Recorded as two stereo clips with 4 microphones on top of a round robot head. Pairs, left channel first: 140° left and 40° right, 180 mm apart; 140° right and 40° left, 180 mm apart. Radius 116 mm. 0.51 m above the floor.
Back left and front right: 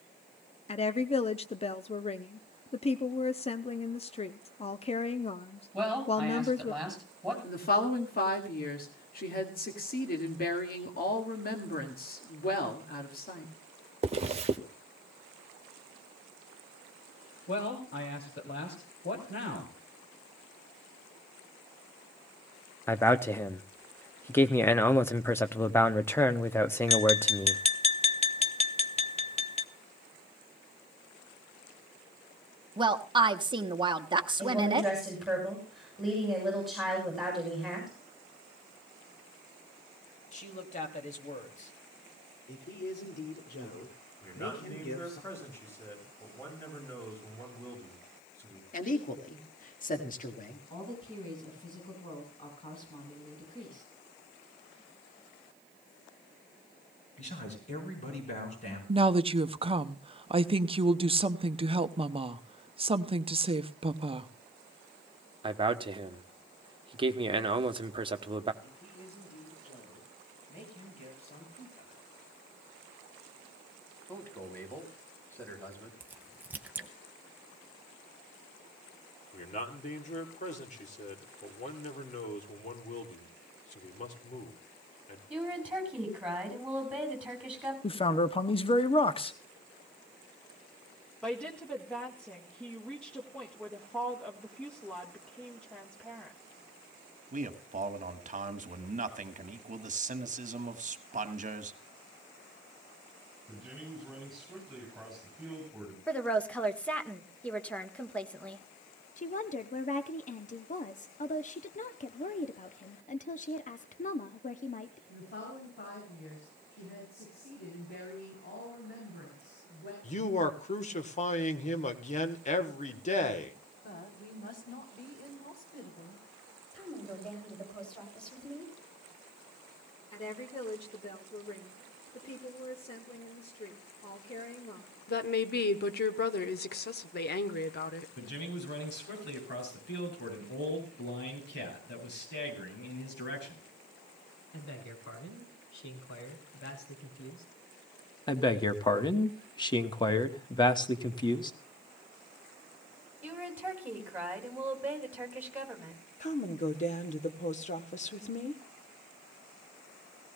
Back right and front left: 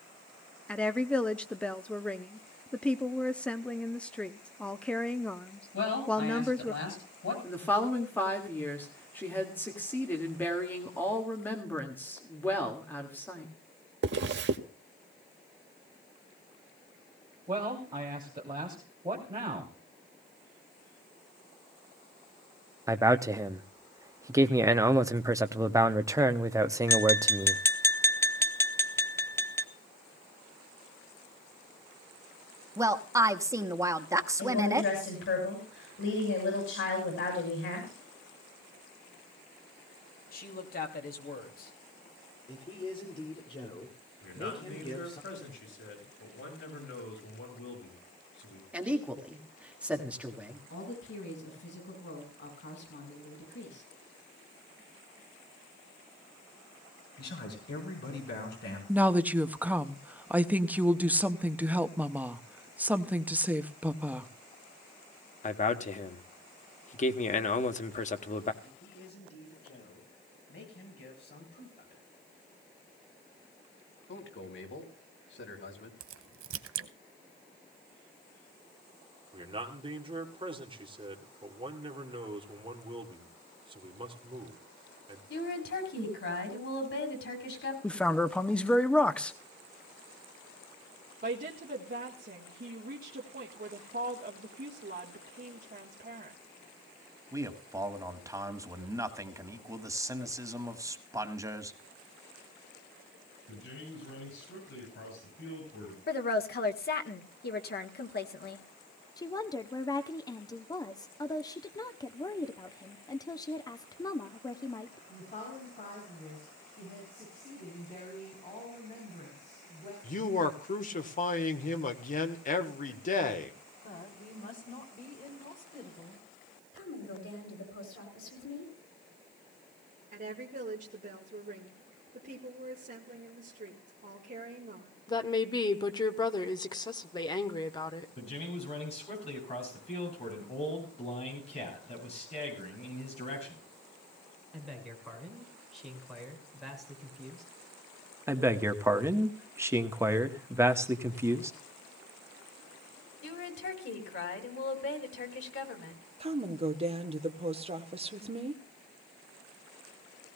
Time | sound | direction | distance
0.7 | a woman speaking | 140° left | 0.7 m
5.7 | a man speaking | 130° right | 9 m
7.4 | a woman speaking | 145° left | 2.0 m
14.0 | a zipper | 15° left | 1.0 m
17.5 | a man speaking | 110° left | 3.5 m
22.9 | a man speaking | 85° left | 0.7 m
26.9 | tapping | 155° left | 1.1 m
32.8 | a woman speaking | 15° right | 1.1 m
34.4 | a woman speaking | 130° right | 6.5 m
40.3 | a woman speaking | 175° right | 3 m
42.5 | a man speaking | 160° left | 3 m
44.2 | a man speaking | 145° right | 8.5 m
48.7 | a man speaking | 120° left | 1.8 m
50.7 | a woman speaking | 160° right | 9.5 m
57.2 | a man speaking | 170° right | 5.5 m
58.9 | a woman speaking | 30° right | 0.9 m
65.4 | a man speaking | 100° right | 1.2 m
68.6 | a man speaking | 165° right | 9 m
74.1 | a man speaking | 145° right | 3.5 m
76.0 | a crack | 40° left | 0.7 m
79.3 | a man speaking | 100° left | 2.5 m
85.3 | a woman speaking | 125° right | 6 m
87.8 | a man speaking | 145° left | 0.9 m
91.2 | a woman speaking | 55° left | 1.7 m
97.3 | a man speaking | 25° right | 1.5 m
103.5 | a man speaking | 130° right | 9.5 m
106.1 | a woman speaking | 140° right | 1.6 m
109.2 | a woman speaking | 160° left | 0.9 m
115.1 | a woman speaking | 170° left | 8 m
120.0 | a man speaking | 175° right | 1.5 m
123.8 | a woman speaking | straight behind | 4 m
126.7 | a woman speaking | 135° right | 6.5 m
130.1 | a woman speaking | 80° left | 2 m
135.1 | a woman speaking | 155° left | 1.3 m
138.2 | a man speaking | 165° left | 7.5 m
144.5 | a man speaking | 130° left | 5.5 m
148.3 | a man speaking | 105° left | 1.3 m
153.2 | a woman speaking | 120° right | 3 m
156.2 | a woman speaking | 95° left | 1.3 m